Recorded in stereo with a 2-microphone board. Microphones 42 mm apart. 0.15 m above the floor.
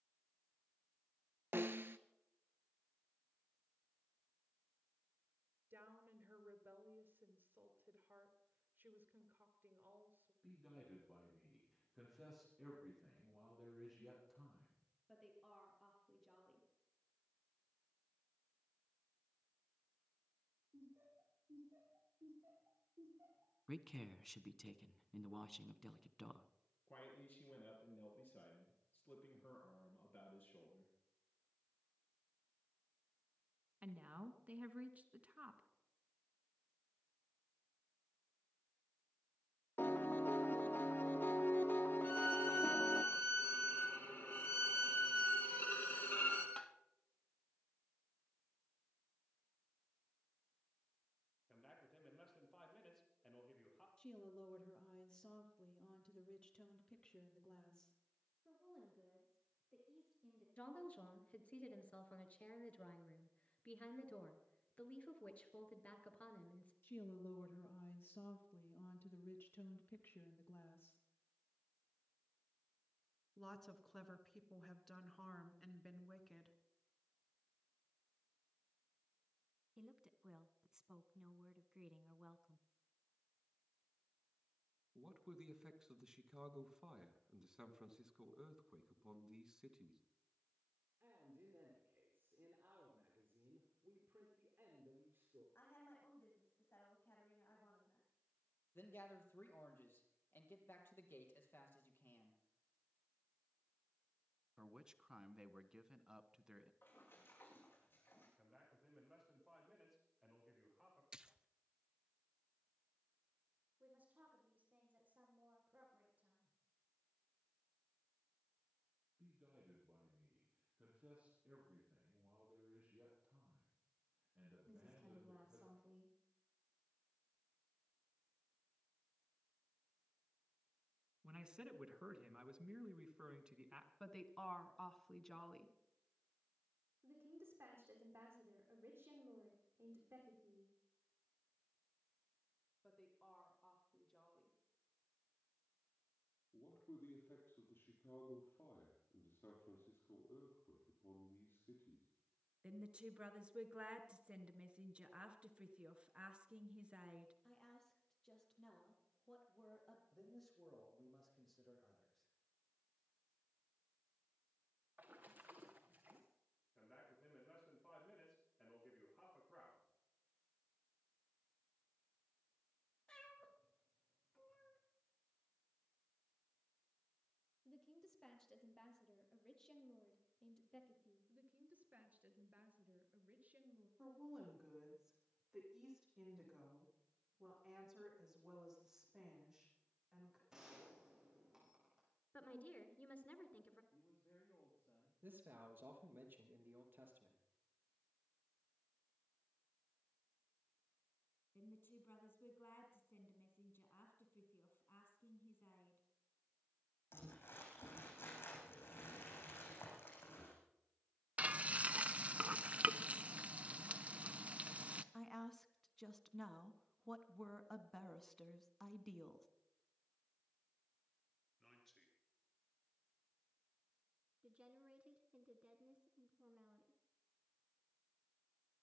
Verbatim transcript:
Down in her rebellious, insulted heart she was concocting all sorts. Be guided by me. Confess everything while there is yet time. But they are awfully jolly. Great care should be taken in the washing of delicate dogs. Quietly, she went up and knelt beside him, slipping her arm about his shoulder. And now they have reached the top. Come back with him in less than five minutes, and we'll give you hot. Sheila lowered her eyes softly onto the rich-toned picture in the glass. For woolen goods, the East Indian. Jean Valjean had seated himself on a chair in the drawing-room, behind the door, the leaf of which folded back upon him and... Sheila lowered her eyes softly onto the rich-toned picture in the glass. Lots of clever people have done harm and been wicked. He looked at Will, but spoke no word of greeting or welcome. What were the effects of the Chicago fire and the San Francisco earthquake upon these cities? And in any case, in our magazine, we print the end of each story. I have my own business to settle with Katerina Ivanovna. Then gather three oranges and get back to the gate as fast as you can. For which crime they were given up to their... Come back with him in less than five minutes, and we'll give you half a... We must talk of these things at some more appropriate time. Be guided by me. Confess everything while there is yet time. And Missus Kendall laughed softly. When I said it would hurt him, I was merely referring to the act. But they are awfully jolly. The king dispatched as ambassador a rich young lord named Bécafigue. But they are awfully jolly. What were the effects of the Chicago fire and the San Francisco earthquake upon these cities? Then the two brothers were glad to send a messenger after Frithiof, asking his aid. I asked just now, what were... A... In this world, we must consider others. Come back with him in less than five minutes, and we'll give you half a crown. The king dispatched as ambassador a rich young lord named Bécafigue. The king dispatched as ambassador a rich young lord. For woolen goods, the East Indigo will answer as well as the Spanish and... But my dear, you must never think of... He was very old, son. This vow is often mentioned in the Old Testament. Then the two brothers were glad to send a messenger after Frithiof, asking his aid. I asked just now, what were a barrister's ideals? ninety. Degenerated into deadness and formality.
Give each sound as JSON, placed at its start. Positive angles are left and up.
{"t": 1.5, "sound": "a snare drum", "side_deg": -65, "distance_m": 0.9}
{"t": 5.7, "sound": "a woman speaking", "side_deg": -60, "distance_m": 2.5}
{"t": 10.4, "sound": "a man speaking", "side_deg": 0, "distance_m": 8.0}
{"t": 15.1, "sound": "a woman speaking", "side_deg": 0, "distance_m": 4.5}
{"t": 20.7, "sound": "laughter", "side_deg": -70, "distance_m": 6.5}
{"t": 23.7, "sound": "a man speaking", "side_deg": 0, "distance_m": 1.1}
{"t": 26.9, "sound": "a man speaking", "side_deg": 55, "distance_m": 4.0}
{"t": 33.8, "sound": "a woman speaking", "side_deg": -40, "distance_m": 1.8}
{"t": 39.8, "sound": "a piano", "side_deg": 60, "distance_m": 1.6}
{"t": 42.0, "sound": "a violin", "side_deg": 65, "distance_m": 3.5}
{"t": 46.6, "sound": "tapping", "side_deg": 20, "distance_m": 0.7}
{"t": 51.5, "sound": "a man speaking", "side_deg": 10, "distance_m": 5.5}
{"t": 54.0, "sound": "a woman speaking", "side_deg": 20, "distance_m": 3.0}
{"t": 58.5, "sound": "a woman speaking", "side_deg": -5, "distance_m": 3.5}
{"t": 60.6, "sound": "a woman speaking", "side_deg": 35, "distance_m": 3.0}
{"t": 66.8, "sound": "a woman speaking", "side_deg": 65, "distance_m": 2.5}
{"t": 73.4, "sound": "a woman speaking", "side_deg": 5, "distance_m": 1.8}
{"t": 79.8, "sound": "a woman speaking", "side_deg": -15, "distance_m": 1.1}
{"t": 85.0, "sound": "a man speaking", "side_deg": -15, "distance_m": 1.7}
{"t": 91.0, "sound": "a man speaking", "side_deg": -65, "distance_m": 3.5}
{"t": 95.5, "sound": "a woman speaking", "side_deg": 80, "distance_m": 9.0}
{"t": 98.8, "sound": "a man speaking", "side_deg": 65, "distance_m": 3.5}
{"t": 104.6, "sound": "a man speaking", "side_deg": -20, "distance_m": 1.1}
{"t": 106.8, "sound": "a splash", "side_deg": 75, "distance_m": 8.5}
{"t": 108.4, "sound": "a man speaking", "side_deg": -5, "distance_m": 9.0}
{"t": 111.1, "sound": "a splash", "side_deg": -25, "distance_m": 0.7}
{"t": 113.8, "sound": "a woman speaking", "side_deg": -45, "distance_m": 7.5}
{"t": 119.2, "sound": "a man speaking", "side_deg": -30, "distance_m": 6.5}
{"t": 124.7, "sound": "a woman speaking", "side_deg": -20, "distance_m": 8.0}
{"t": 131.2, "sound": "a man speaking", "side_deg": -25, "distance_m": 1.8}
{"t": 134.0, "sound": "a woman speaking", "side_deg": 10, "distance_m": 1.6}
{"t": 137.0, "sound": "a woman speaking", "side_deg": -75, "distance_m": 7.5}
{"t": 142.8, "sound": "a woman speaking", "side_deg": 15, "distance_m": 5.0}
{"t": 146.5, "sound": "a man speaking", "side_deg": 70, "distance_m": 4.5}
{"t": 152.6, "sound": "a woman speaking", "side_deg": -30, "distance_m": 2.5}
{"t": 157.4, "sound": "a woman speaking", "side_deg": 15, "distance_m": 5.0}
{"t": 160.1, "sound": "a man speaking", "side_deg": 5, "distance_m": 7.0}
{"t": 165.0, "sound": "a splash", "side_deg": -55, "distance_m": 2.5}
{"t": 166.8, "sound": "a man speaking", "side_deg": 10, "distance_m": 9.5}
{"t": 173.1, "sound": "a cat meowing", "side_deg": 25, "distance_m": 4.0}
{"t": 177.7, "sound": "a woman speaking", "side_deg": 15, "distance_m": 3.5}
{"t": 181.3, "sound": "a woman speaking", "side_deg": -40, "distance_m": 3.0}
{"t": 184.0, "sound": "a woman speaking", "side_deg": -10, "distance_m": 9.0}
{"t": 190.5, "sound": "a gunshot", "side_deg": -15, "distance_m": 7.0}
{"t": 192.3, "sound": "a woman speaking", "side_deg": 40, "distance_m": 2.0}
{"t": 193.9, "sound": "a man speaking", "side_deg": 75, "distance_m": 5.0}
{"t": 195.2, "sound": "a man speaking", "side_deg": -55, "distance_m": 4.0}
{"t": 201.6, "sound": "a woman speaking", "side_deg": 65, "distance_m": 4.5}
{"t": 207.1, "sound": "crumpling", "side_deg": 75, "distance_m": 7.0}
{"t": 211.4, "sound": "frying", "side_deg": -40, "distance_m": 0.6}
{"t": 215.1, "sound": "a woman speaking", "side_deg": 5, "distance_m": 1.2}
{"t": 221.6, "sound": "a man speaking", "side_deg": 5, "distance_m": 3.0}
{"t": 224.4, "sound": "a woman speaking", "side_deg": -30, "distance_m": 1.5}